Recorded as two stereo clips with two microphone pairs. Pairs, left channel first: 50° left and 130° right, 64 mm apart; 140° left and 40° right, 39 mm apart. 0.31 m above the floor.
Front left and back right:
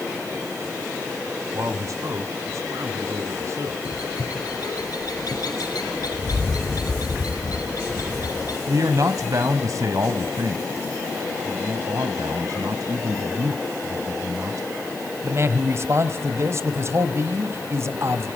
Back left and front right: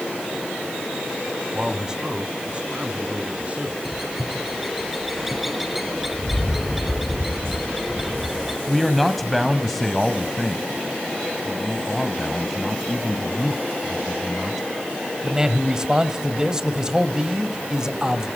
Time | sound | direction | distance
1.5 | a man speaking | 115° right | 3 m
3.9 | a bird | 50° left | 2.5 m
8.7 | a man speaking | 130° right | 1.5 m
15.2 | a man speaking | 105° right | 1.8 m